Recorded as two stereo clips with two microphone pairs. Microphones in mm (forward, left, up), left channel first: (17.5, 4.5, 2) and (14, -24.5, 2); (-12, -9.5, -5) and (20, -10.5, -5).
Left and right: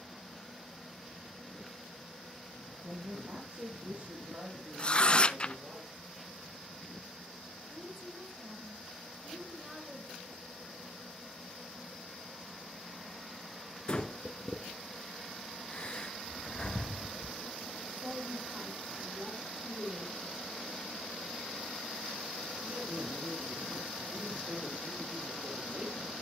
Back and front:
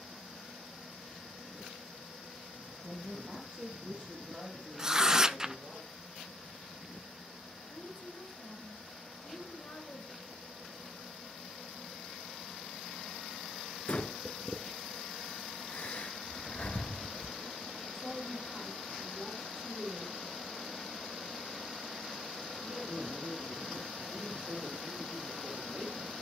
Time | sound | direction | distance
2.8 | a woman speaking | 75° right | 5.5 m
4.8 | tearing paper | 55° left | 0.6 m
7.7 | a woman speaking | 175° right | 2.5 m
13.9 | breathing | 135° left | 1.0 m
17.9 | a woman speaking | 85° right | 9 m
22.6 | a man speaking | 55° right | 4.5 m